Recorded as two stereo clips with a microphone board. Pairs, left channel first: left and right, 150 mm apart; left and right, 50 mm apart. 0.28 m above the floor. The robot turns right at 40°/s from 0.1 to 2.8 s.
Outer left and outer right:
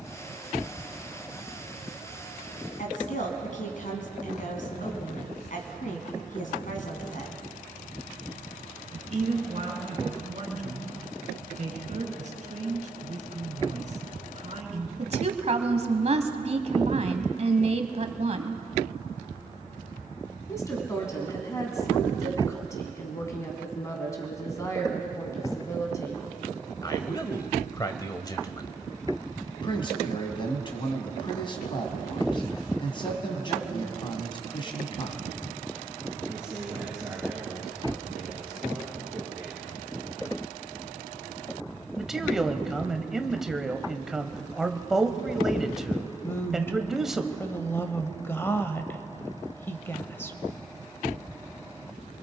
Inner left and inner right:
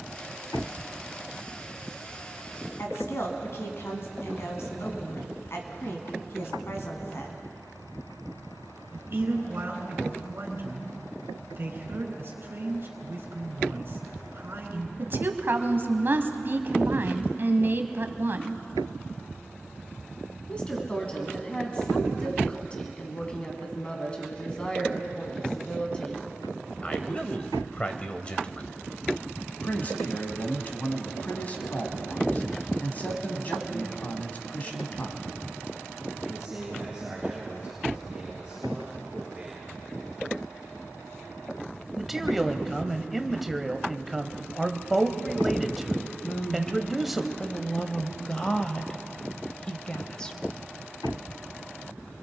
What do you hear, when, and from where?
2.8 s a woman speaking: 60° left (ahead or behind), 3 m
8.9 s a man speaking: 50° right (ahead or behind), 3.5 m
15.0 s a woman speaking: 45° right (ahead or behind), 1.4 m
20.5 s a woman speaking: 20° left (ahead or behind), 2 m
26.8 s a man speaking: 25° left (ahead or behind), 1.2 m
29.5 s a man speaking: 35° left (ahead or behind), 2.5 m
36.2 s a man speaking: 5° right (ahead or behind), 5 m
42.0 s a man speaking: 5° right (ahead or behind), 1.2 m
46.2 s a woman speaking: 15° left (ahead or behind), 1.0 m